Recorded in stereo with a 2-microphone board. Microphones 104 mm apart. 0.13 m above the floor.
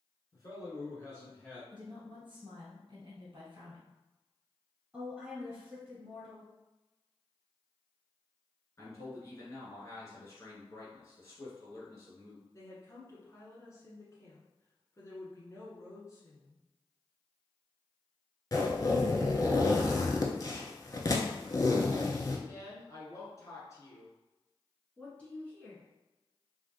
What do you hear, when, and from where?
0.3 s a man speaking: 40° left (ahead or behind), 1.5 m; by 1.6 s 10° left (ahead or behind), 1.4 m
1.7 s a woman speaking: 55° right (ahead or behind), 1.7 m
4.9 s a woman speaking: 10° right (ahead or behind), 1.9 m
8.8 s a man speaking: 30° left (ahead or behind), 1.4 m
12.5 s a woman speaking: 30° left (ahead or behind), 1.3 m
18.5 s a zipper: 35° left (ahead or behind), 0.6 m
22.5 s a woman speaking: 30° left (ahead or behind), 1.2 m
25.0 s a woman speaking: 15° left (ahead or behind), 1.2 m